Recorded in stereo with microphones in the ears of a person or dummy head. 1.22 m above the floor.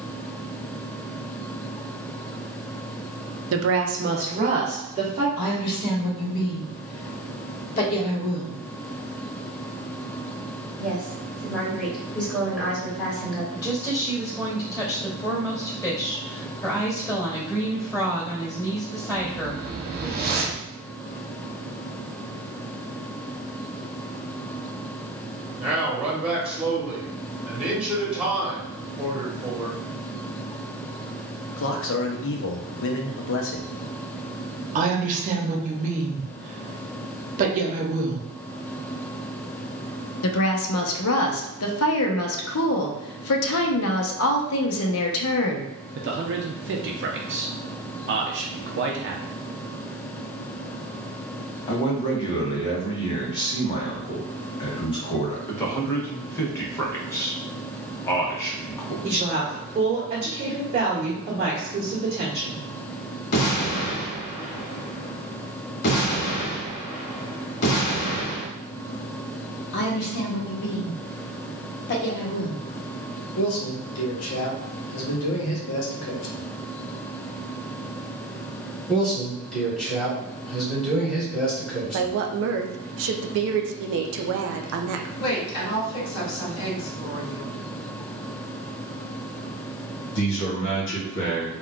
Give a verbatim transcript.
The brass must rust. The fi- I understand what you mean, but yet I will. Yes, the Marguerite, whose glowing eyes were fastened on him. Just as she was going to touch the foremost fish, her eyes fell on a green frog on his knees beside her. Now run back slowly, an inch at a time, ordered Fuller. Clocks are an evil, women a blessing. I understand what you mean, but yet I will. The brass must rust, the fire must cool, for time gnaws all things in their turn. With a hundred and fifty francs, I should be quite happy. I went regularly every year to see my uncle, at whose court I... With a hundred and fifty francs, I should be quite... He shall have the full educated value of my exclusive attention. I understand what you mean, but yet I will. Wilson, dear chap, has been doing his best to coach them. Wilson, dear chap, has been doing his best to coach them. By what mirth should the beards be made to wag on that... Wait, and I'll fix up some eggs for you. These are magic bags.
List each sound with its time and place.
3.5 s a woman speaking: 60° right (ahead or behind), 0.5 m; by 5.3 s 25° right (ahead or behind), 1.3 m
5.4 s a woman speaking: 50° left (ahead or behind), 1.5 m
10.8 s a woman speaking: 5° left (ahead or behind), 1.9 m
13.5 s a woman speaking: 20° left (ahead or behind), 1.8 m
19.1 s a whoosh: 40° right (ahead or behind), 0.6 m
25.6 s a man speaking: 5° right (ahead or behind), 1.1 m
31.6 s a man speaking: 65° left (ahead or behind), 0.5 m
34.8 s a woman speaking: 40° right (ahead or behind), 0.7 m
40.2 s a woman speaking: 70° left (ahead or behind), 0.7 m
46.0 s a man speaking: 50° right (ahead or behind), 0.6 m
51.7 s a man speaking: 25° left (ahead or behind), 0.7 m
55.5 s a man speaking: 15° left (ahead or behind), 0.8 m
59.0 s a woman speaking: 30° right (ahead or behind), 1.2 m
63.3 s an explosion: 40° left (ahead or behind), 1.2 m
69.7 s a woman speaking: 55° left (ahead or behind), 0.8 m
73.4 s a man speaking: 75° left (ahead or behind), 0.9 m
78.9 s a man speaking: centre (ahead or behind), 2.0 m
81.9 s a woman speaking: 65° right (ahead or behind), 0.5 m
85.2 s a woman speaking: 60° left (ahead or behind), 1.9 m
90.2 s a man speaking: 65° left (ahead or behind), 1.5 m